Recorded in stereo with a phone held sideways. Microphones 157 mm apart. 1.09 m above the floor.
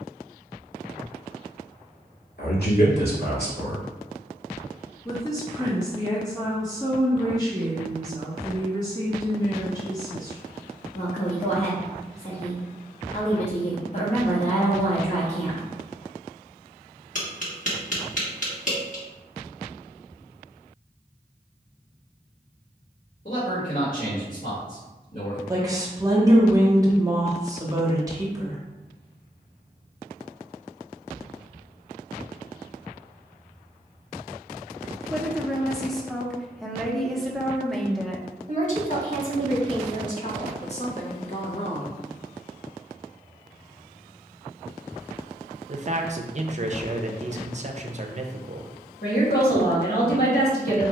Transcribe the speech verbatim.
How did you get this passport? With this prince, the exile so ingratiated himself that he received in marriage his sister. Well, Cody, go ahead, said he. I'll leave it to you, but remember that I don't want to try camp. The leopard cannot change its spots, nor like splendor-winged moths about a taper. Quitted the room as he spoke, and Lady Isabel remained in it. The merchant felt handsomely repaid for his trouble, but something had gone wrong. The facts of interest show that these conceptions are mythical. Bring your girls along, and I'll do my best to give them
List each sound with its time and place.
2.4 s a man speaking: 80° left, 1.8 m
5.0 s a woman speaking: 35° left (ahead or behind), 1.7 m
10.9 s a woman speaking: 45° left (ahead or behind), 0.9 m
17.1 s tapping: 50° left (ahead or behind), 1.4 m
23.2 s a man speaking: 50° left (ahead or behind), 1.8 m
25.5 s a woman speaking: 20° right (ahead or behind), 1.2 m
34.9 s a woman speaking: centre (ahead or behind), 1.0 m
38.5 s a woman speaking: 50° left (ahead or behind), 1.2 m
40.6 s a woman speaking: 45° left (ahead or behind), 1.2 m
45.7 s a man speaking: 45° right (ahead or behind), 0.6 m
49.0 s a woman speaking: 75° left (ahead or behind), 1.9 m